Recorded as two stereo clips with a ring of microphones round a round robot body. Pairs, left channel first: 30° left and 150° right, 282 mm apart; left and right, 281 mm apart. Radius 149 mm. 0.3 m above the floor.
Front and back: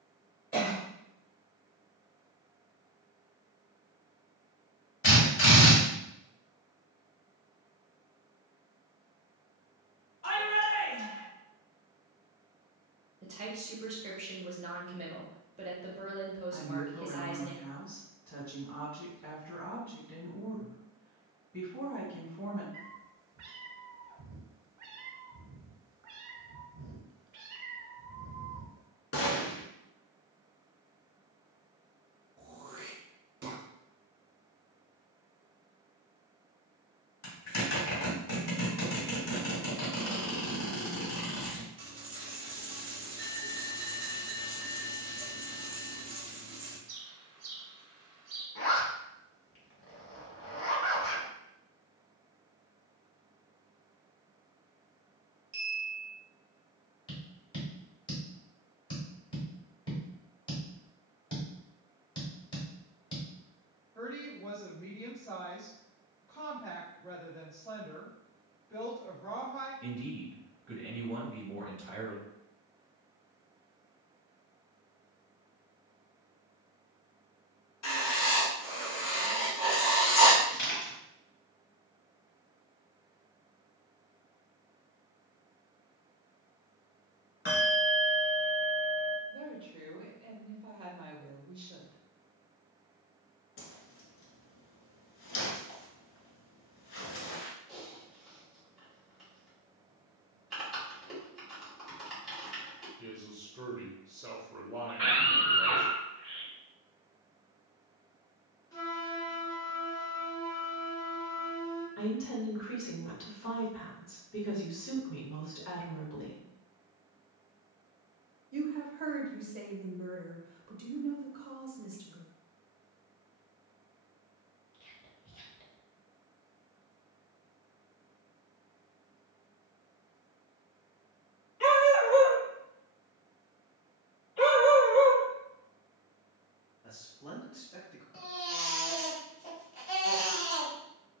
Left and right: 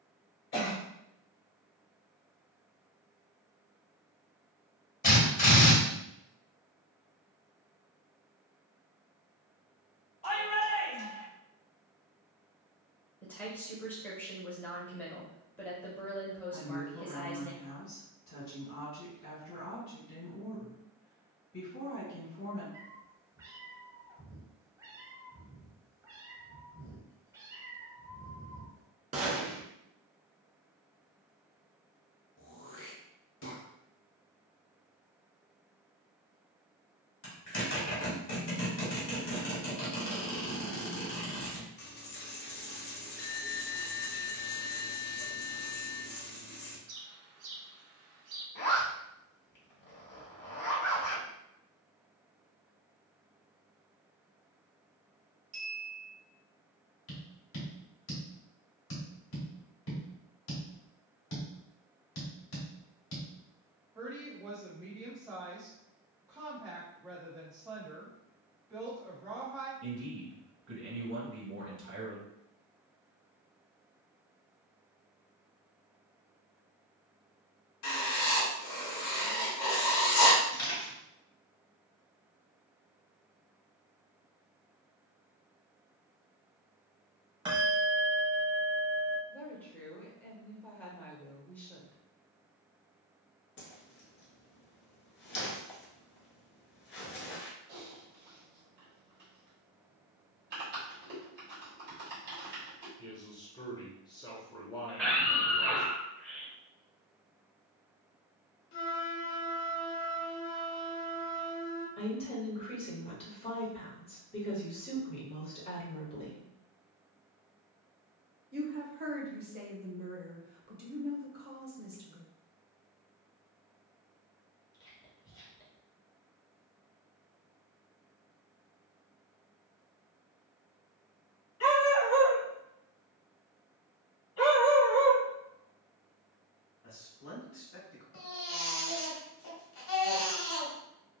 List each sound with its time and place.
0.5 s a cough: 110° left, 1.2 m
5.0 s a drill: 40° left, 1.5 m
10.2 s a shout: 50° left, 1.6 m
13.2 s a woman speaking: 170° left, 1.0 m
16.5 s a woman speaking: 115° left, 1.7 m
22.7 s a cat meowing: 170° right, 0.6 m
29.1 s a gunshot: 25° right, 0.6 m
32.4 s throat clearing: 135° left, 0.9 m
37.2 s a zipper: 60° left, 1.6 m
41.8 s a dropped coin: 140° left, 0.6 m
46.9 s a bird: 115° right, 1.0 m
48.5 s a zipper: 50° left, 1.1 m
55.5 s a clink: 110° right, 1.4 m
57.1 s tapping: 100° left, 1.4 m
64.0 s a woman speaking: 35° right, 1.1 m
69.8 s a man speaking: 110° right, 1.9 m
77.8 s writing: 70° left, 1.1 m
80.5 s crushing: 65° left, 1.6 m
87.5 s a bell: 20° right, 1.2 m
89.3 s a woman speaking: 165° left, 0.9 m
93.6 s a whoosh: 35° left, 0.9 m
97.7 s typing on a keyboard: 60° right, 1.4 m
103.0 s a man speaking: 150° left, 1.0 m
104.9 s a scream: 5° left, 1.6 m
108.7 s a flute: 110° left, 0.7 m
112.0 s a woman speaking: 30° left, 1.1 m
118.5 s a woman speaking: 115° right, 1.0 m
124.7 s whispering: 30° left, 1.1 m
131.6 s a dog barking: 50° left, 1.4 m
136.8 s a man speaking: 100° left, 1.1 m
138.1 s a baby crying: 90° left, 0.9 m